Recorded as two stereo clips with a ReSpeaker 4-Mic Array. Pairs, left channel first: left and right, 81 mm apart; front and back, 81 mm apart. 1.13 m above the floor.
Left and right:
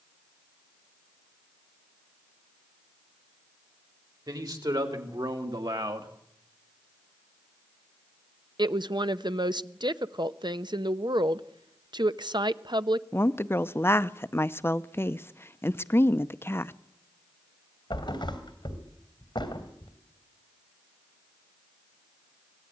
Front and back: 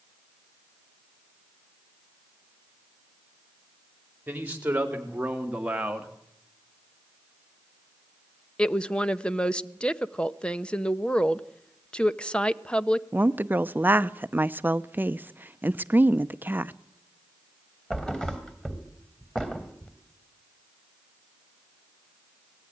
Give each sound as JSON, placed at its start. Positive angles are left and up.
{"t": 4.3, "sound": "a man speaking", "azimuth_deg": -115, "distance_m": 4.0}
{"t": 8.6, "sound": "a woman speaking", "azimuth_deg": -75, "distance_m": 0.8}
{"t": 13.1, "sound": "a woman speaking", "azimuth_deg": 130, "distance_m": 0.7}
{"t": 17.9, "sound": "a thud", "azimuth_deg": 80, "distance_m": 3.0}